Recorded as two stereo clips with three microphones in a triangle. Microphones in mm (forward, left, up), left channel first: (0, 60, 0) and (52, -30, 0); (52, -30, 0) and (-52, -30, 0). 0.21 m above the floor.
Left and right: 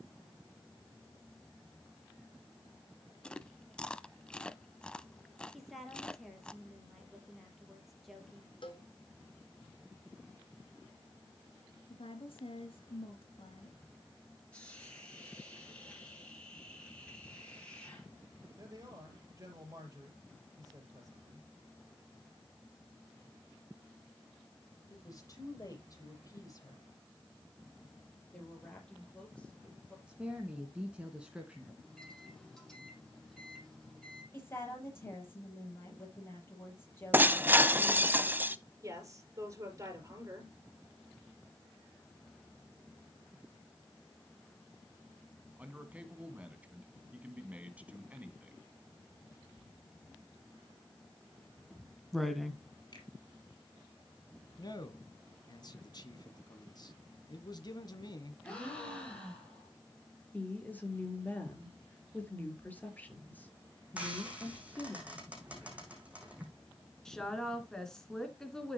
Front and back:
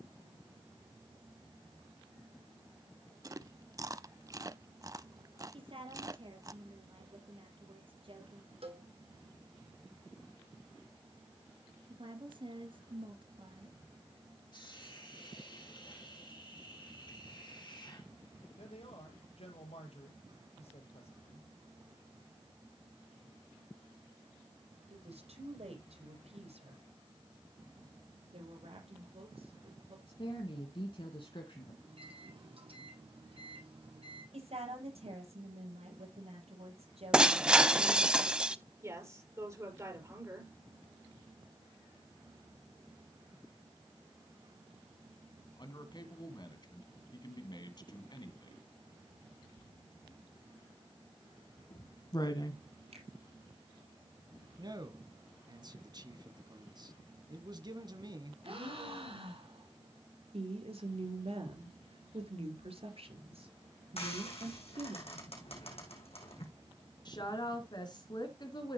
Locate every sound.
3.2 s chewing: 165° right, 0.6 m
5.5 s a woman speaking: 150° right, 4.5 m
8.6 s a cowbell: 155° left, 1.9 m
11.9 s a woman speaking: 145° left, 3.5 m
14.5 s a hiss: 40° left, 4.5 m
18.6 s a man speaking: 5° right, 5.5 m
24.9 s a woman speaking: 175° left, 7 m
28.3 s a woman speaking: 160° right, 5.5 m
30.1 s a woman speaking: 20° left, 1.9 m
31.8 s a microwave: 155° right, 5 m
34.3 s a woman speaking: 175° right, 7 m
37.1 s breaking glass: 105° right, 0.7 m
38.8 s a woman speaking: 120° right, 5 m
45.6 s a man speaking: 10° left, 1.9 m
49.6 s writing: 30° left, 1.6 m
52.9 s a finger snap: 170° left, 5 m
54.6 s a man speaking: 150° left, 1.5 m
58.4 s a gasp: 160° right, 4.5 m
60.3 s a woman speaking: 165° right, 4 m
64.0 s frying: 15° left, 4 m
67.0 s a woman speaking: 35° left, 2.5 m